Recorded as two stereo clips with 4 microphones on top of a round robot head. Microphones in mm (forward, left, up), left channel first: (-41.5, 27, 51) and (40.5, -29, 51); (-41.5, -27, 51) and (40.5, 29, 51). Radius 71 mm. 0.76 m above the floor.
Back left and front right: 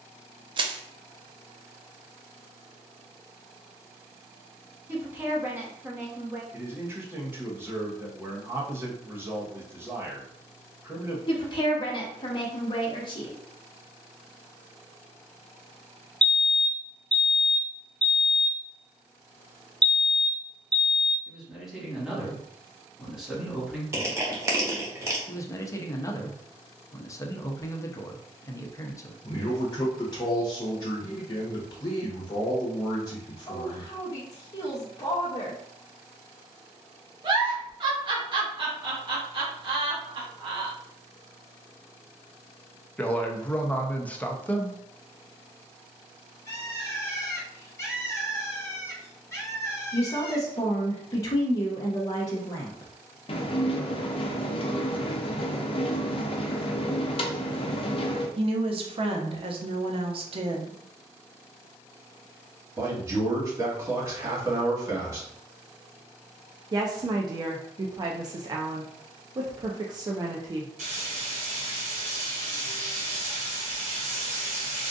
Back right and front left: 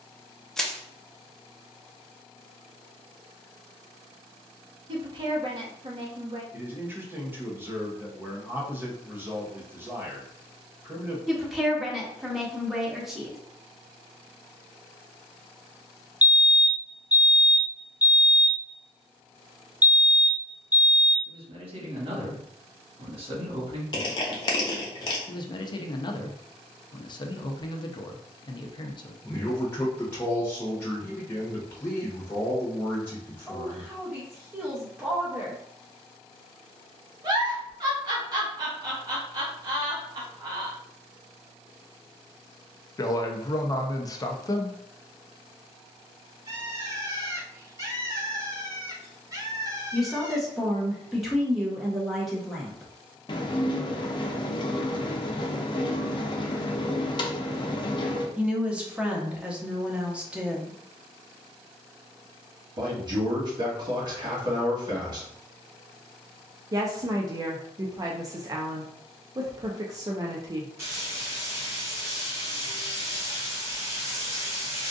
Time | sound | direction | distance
0.6 | crushing | 60° right | 0.6 m
4.9 | a woman speaking | 30° left | 1.2 m
6.5 | a man speaking | 5° right | 0.9 m
11.3 | a woman speaking | 120° left | 1.1 m
16.2 | a fire alarm | 80° left | 1.6 m
21.2 | a man speaking | 50° left | 1.6 m
23.9 | crushing | 95° right | 0.7 m
25.3 | a man speaking | 165° right | 0.7 m
29.2 | a man speaking | 160° left | 1.1 m
33.5 | a woman speaking | 105° left | 0.8 m
37.2 | a giggle | 5° right | 1.4 m
43.0 | a man speaking | 145° right | 0.6 m
46.5 | a bird | 85° left | 1.2 m
49.9 | a woman speaking | 120° left | 0.8 m
53.3 | dishes clattering | 175° left | 0.7 m
58.4 | a woman speaking | 45° right | 0.8 m
62.8 | a man speaking | 15° left | 1.4 m
66.7 | a woman speaking | 5° right | 0.5 m
70.8 | frying | 30° right | 1.5 m